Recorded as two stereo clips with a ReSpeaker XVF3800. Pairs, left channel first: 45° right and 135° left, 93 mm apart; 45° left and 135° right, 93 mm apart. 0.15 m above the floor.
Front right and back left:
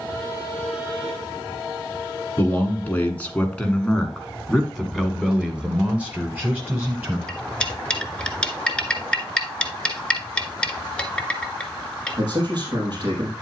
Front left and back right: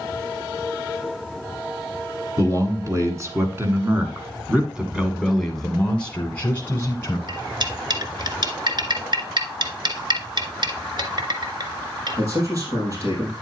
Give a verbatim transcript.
The long blade swept in an arc, ripped the pale belly of the monster just as he turned. Had such a strange taken?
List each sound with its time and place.
2.4 s a man speaking: 105° right, 2 m; by 7.2 s 85° left, 1.8 m
7.3 s cutlery clinking: 120° right, 1.2 m
12.2 s a man speaking: 175° left, 4.5 m